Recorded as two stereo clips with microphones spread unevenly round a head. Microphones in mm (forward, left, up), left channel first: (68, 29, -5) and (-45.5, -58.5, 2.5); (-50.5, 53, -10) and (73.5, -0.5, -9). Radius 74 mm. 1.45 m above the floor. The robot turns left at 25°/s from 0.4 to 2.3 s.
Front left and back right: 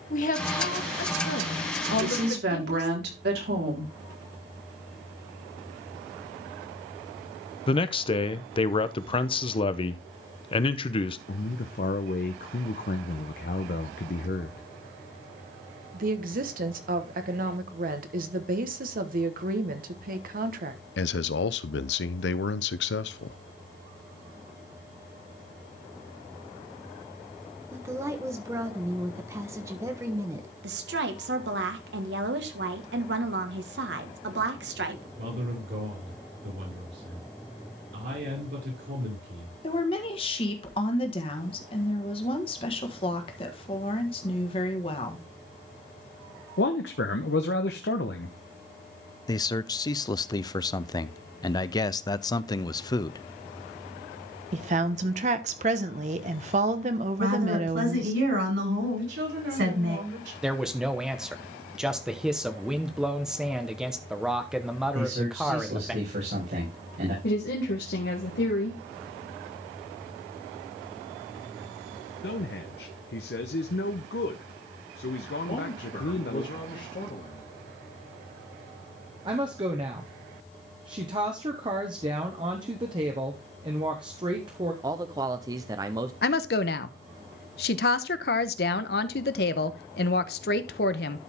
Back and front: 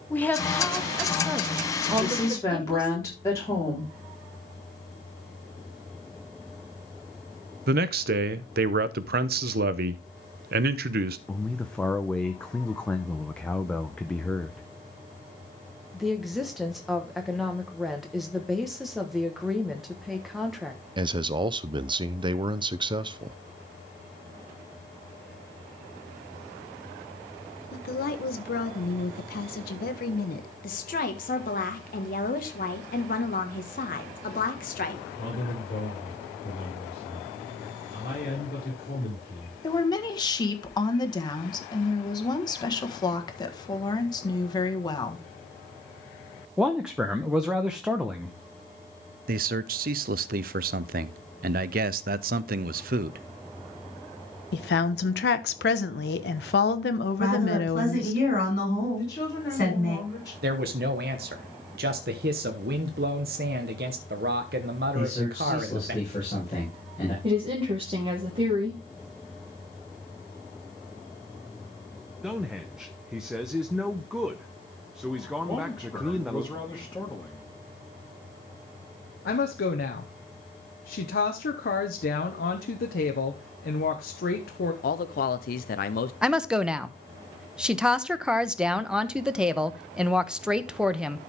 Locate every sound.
0.1 s a woman speaking: 80° left, 1.5 m; by 2.9 s 30° left, 1.5 m
2.0 s a woman speaking: 125° right, 3.5 m; by 3.9 s 135° right, 3.5 m
7.7 s a man speaking: 20° right, 0.7 m
11.3 s a man speaking: 75° left, 0.7 m
15.9 s a woman speaking: 115° right, 1.3 m
21.0 s a man speaking: 35° left, 0.5 m
27.7 s a woman speaking: 145° left, 1.3 m
30.6 s a woman speaking: 165° right, 1.5 m
35.2 s a man speaking: 170° right, 5 m
39.6 s a woman speaking: 95° left, 1.5 m
46.6 s a man speaking: 60° left, 0.9 m
49.3 s a man speaking: 25° right, 0.5 m
54.5 s a woman speaking: 170° left, 1.0 m
57.2 s a woman speaking: 160° right, 7 m
59.0 s a woman speaking: 135° right, 5.5 m
60.4 s a man speaking: 55° right, 1.0 m
64.9 s a man speaking: 145° right, 4.5 m
67.2 s a woman speaking: 25° left, 1.6 m
72.2 s a man speaking: 60° left, 0.8 m
75.5 s a man speaking: 75° left, 2 m
79.2 s a woman speaking: 155° left, 1.1 m
84.8 s a man speaking: 150° left, 0.7 m
86.2 s a woman speaking: 60° left, 0.8 m